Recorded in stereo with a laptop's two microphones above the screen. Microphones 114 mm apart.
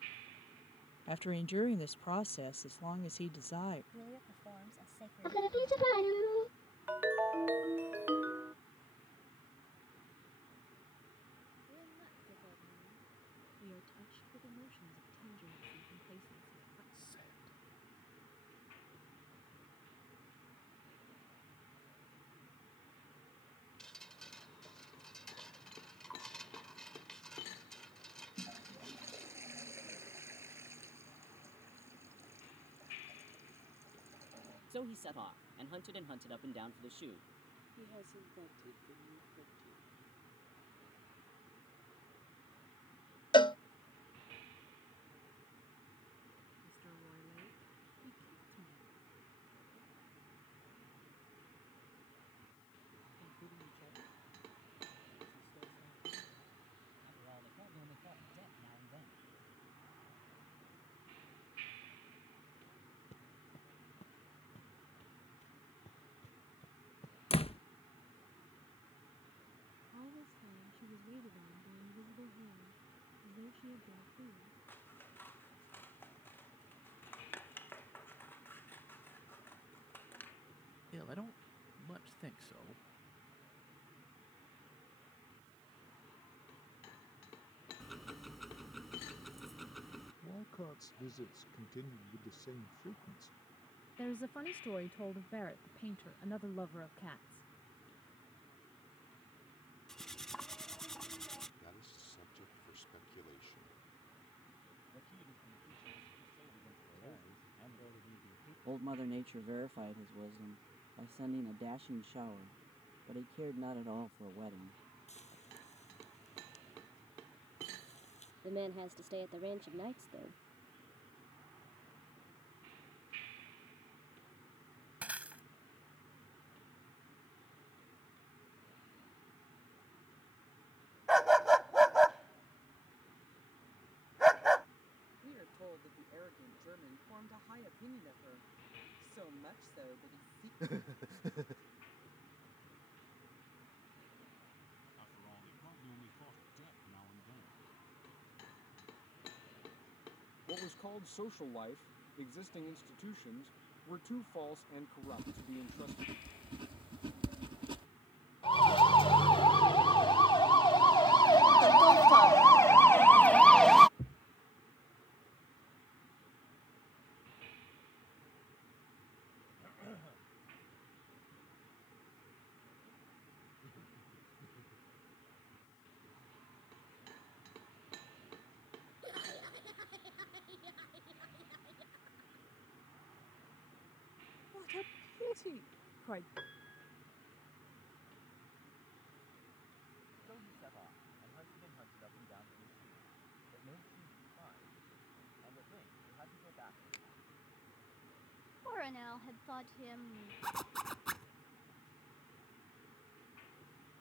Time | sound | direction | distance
1.1 | a woman speaking | 60° left (ahead or behind) | ?
3.9 | a woman speaking | centre (ahead or behind) | ?
5.2 | singing | 40° left (ahead or behind) | ?
6.9 | a ringtone | 20° right (ahead or behind) | ?
11.7 | a woman speaking | 35° right (ahead or behind) | ?
13.6 | a woman speaking | 10° left (ahead or behind) | ?
16.9 | whispering | 40° left (ahead or behind) | ?
23.8 | dripping | 5° left (ahead or behind) | ?
28.4 | a toilet flushing | 25° right (ahead or behind) | ?
34.7 | a man speaking | 55° right (ahead or behind) | ?
37.8 | a woman speaking | 75° right (ahead or behind) | ?
43.3 | a cowbell | 40° left (ahead or behind) | ?
46.6 | a woman speaking | 15° right (ahead or behind) | ?
53.2 | a man speaking | 60° left (ahead or behind) | ?
57.0 | a man speaking | 85° right | ?
62.7 | footsteps | 75° left (ahead or behind) | ?
67.3 | a door slam | 60° left (ahead or behind) | ?
69.9 | a woman speaking | 65° right (ahead or behind) | ?
74.7 | scissors | 20° left (ahead or behind) | ?
80.9 | a man speaking | 5° left (ahead or behind) | ?
87.8 | ticking | centre (ahead or behind) | ?
90.2 | a man speaking | 35° left (ahead or behind) | ?
94.0 | a woman speaking | 15° left (ahead or behind) | ?
99.9 | cutlery clinking | 5° left (ahead or behind) | ?
101.6 | a man speaking | 55° left (ahead or behind) | ?
104.9 | a man speaking | 10° left (ahead or behind) | ?
106.8 | a man speaking | 70° left (ahead or behind) | ?
108.7 | a man speaking | 55° right (ahead or behind) | ?
115.1 | frying | 75° left (ahead or behind) | ?
118.4 | a woman speaking | 55° right (ahead or behind) | ?
125.0 | breaking glass | 15° right (ahead or behind) | ?
131.1 | a dog barking | 5° right (ahead or behind) | ?
135.2 | a woman speaking | 35° right (ahead or behind) | ?
140.6 | laughter | 30° right (ahead or behind) | ?
145.0 | a man speaking | 65° left (ahead or behind) | ?
150.5 | a man speaking | 60° left (ahead or behind) | ?
155.0 | writing | 45° right (ahead or behind) | ?
158.4 | a siren | 55° left (ahead or behind) | ?
164.0 | a thud | 80° left | ?
169.6 | a cough | 15° left (ahead or behind) | ?
173.6 | laughter | 50° left (ahead or behind) | ?
179.0 | laughter | 40° right (ahead or behind) | ?
184.5 | a woman speaking | 25° left (ahead or behind) | ?
186.4 | a piano | 10° right (ahead or behind) | ?
190.2 | a man speaking | 15° right (ahead or behind) | ?
196.9 | a finger snap | 50° left (ahead or behind) | ?
198.7 | a woman speaking | 10° left (ahead or behind) | ?
200.4 | a zipper | 5° left (ahead or behind) | ?